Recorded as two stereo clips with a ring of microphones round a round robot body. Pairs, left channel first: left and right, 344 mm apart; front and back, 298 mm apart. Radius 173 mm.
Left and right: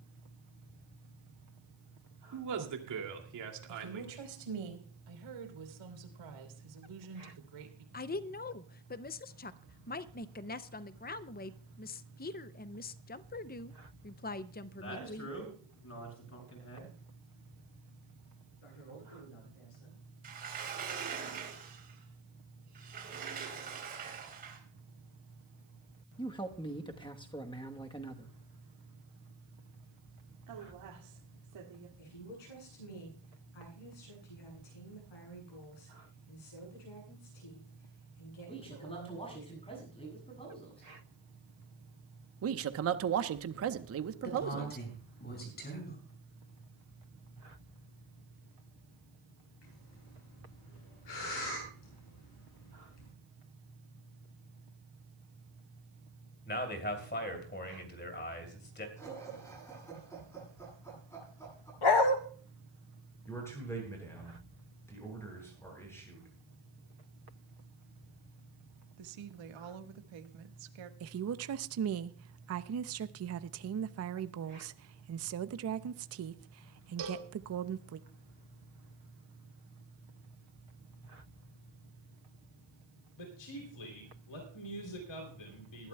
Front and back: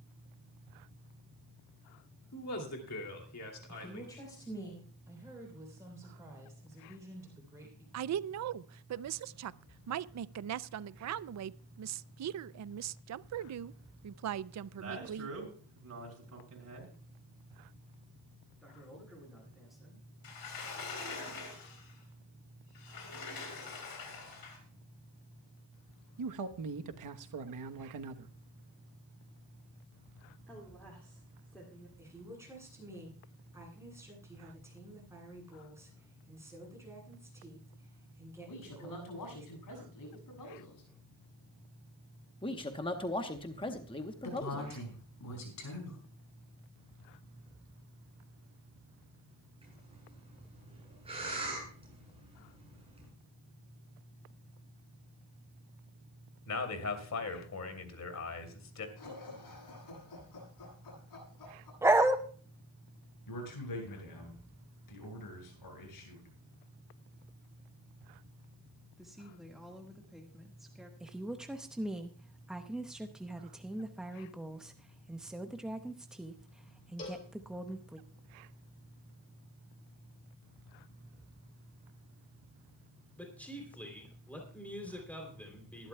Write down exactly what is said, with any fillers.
Who was the girl? He asked idly. You trust me. I heard with some surprise his allusion to the great... I didn't know, but Missus Chuck might make a nest on the ground the way Miss Peter and Miss Jumper do, replied Jumper meekly. That's true, acknowledged the Pumpkinhead. You help me to pass for a man like another. Alas, said the youth, if you will trust me, I can instruct you how to tame the fiery bulls, and sow the dragon's teeth, and get... We shall come up to Washington presently with proposals. We shall come up to Washington presently with proposals. The parting was eternal. Now they have fire pouring into their eyes. It's dead. You're too late, Madame. The orders are issued. The seed lay all over the pavement, scared. If you will trust me, I can instruct you how to tame the fiery bulls, and sow the dragon's teeth, and get the golden fleece. But chiefly, let the music of them be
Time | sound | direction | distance
2.3 | a man speaking | 50° right | 2.5 m
3.7 | a woman speaking | 80° right | 4.5 m
5.1 | a woman speaking | 100° right | 3.5 m
7.9 | a woman speaking | 150° left | 0.5 m
14.7 | a man speaking | 140° left | 5.5 m
18.6 | a man speaking | 90° left | 10 m
20.2 | a sliding door | 25° right | 4 m
26.2 | a man speaking | 165° left | 1.1 m
30.5 | a woman speaking | 85° right | 2.5 m
32.0 | a woman speaking | 100° left | 9.5 m
38.5 | a man speaking | 15° left | 7.5 m
42.4 | a man speaking | 65° right | 0.8 m
44.2 | a woman speaking | 25° left | 5.5 m
49.6 | breathing | 110° left | 7.5 m
56.5 | a man speaking | 30° left | 2.5 m
59.0 | laughter | 5° left | 8.5 m
61.8 | a dog barking | 100° left | 1.3 m
63.3 | a man speaking | 5° left | 7.5 m
69.0 | a woman speaking | 90° right | 1.5 m
71.0 | a woman speaking | 95° right | 0.7 m
77.0 | a cowbell | 70° right | 1.9 m
83.2 | a man speaking | 85° left | 3 m